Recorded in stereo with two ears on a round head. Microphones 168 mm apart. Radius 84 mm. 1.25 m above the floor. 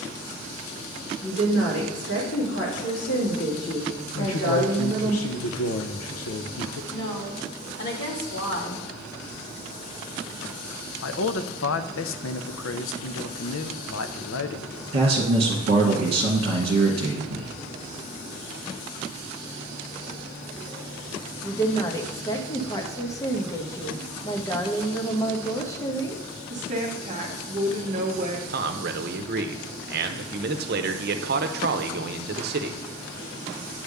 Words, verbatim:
You did not expect me quite so soon, did you? My darling little... She said. No, and I guess why? I ordered the five best men of the cruise into a canoe lightly loaded. Passiveness of Bartleby sometimes irritated me. You did not expect me quite so soon, did you? My darling little Margot, Cherie? The staff tax wouldn't know where. Tom readily agreed, and a few minutes later he had caught a trolley going into the city.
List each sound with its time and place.
1.2 s a woman speaking: 60° left (ahead or behind), 4 m
4.2 s a man speaking: 80° left, 0.6 m
6.9 s a woman speaking: 60° left (ahead or behind), 2.5 m
11.0 s a man speaking: 70° left (ahead or behind), 0.6 m
14.9 s a man speaking: 55° right (ahead or behind), 1.5 m
21.4 s a woman speaking: 15° left (ahead or behind), 1.0 m
26.5 s a woman speaking: 35° right (ahead or behind), 0.9 m
28.5 s a man speaking: 50° right (ahead or behind), 0.7 m